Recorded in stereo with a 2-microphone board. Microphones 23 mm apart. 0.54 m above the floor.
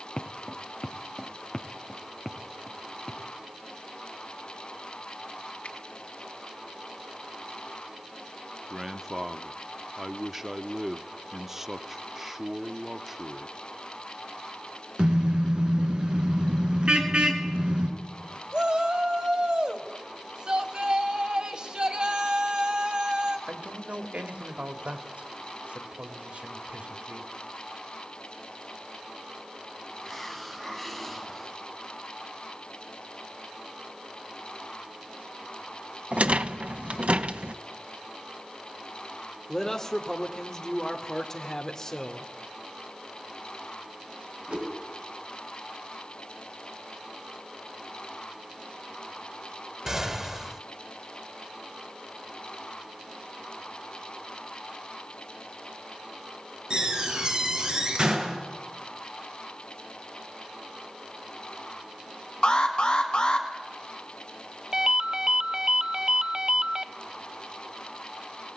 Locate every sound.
0.2 s footsteps: 40° left (ahead or behind), 1.6 m; by 3.2 s 10° left (ahead or behind), 3 m
5.6 s a finger snap: 70° left (ahead or behind), 3.5 m
8.7 s a man speaking: 10° right (ahead or behind), 0.8 m
15.0 s a car horn: 45° right (ahead or behind), 3 m
18.5 s a shout: 40° right (ahead or behind), 2.5 m
23.5 s a man speaking: 60° right (ahead or behind), 2 m
30.0 s a hiss: centre (ahead or behind), 5 m
36.1 s a rattle: 65° right (ahead or behind), 1.1 m
39.5 s a man speaking: 20° left (ahead or behind), 2.0 m
44.5 s a whoosh: 55° right (ahead or behind), 3.5 m
49.9 s an explosion: 15° right (ahead or behind), 1.3 m
56.7 s a door slam: 40° right (ahead or behind), 6 m
62.4 s an alarm: 40° left (ahead or behind), 4 m
64.7 s a ringtone: 25° right (ahead or behind), 0.5 m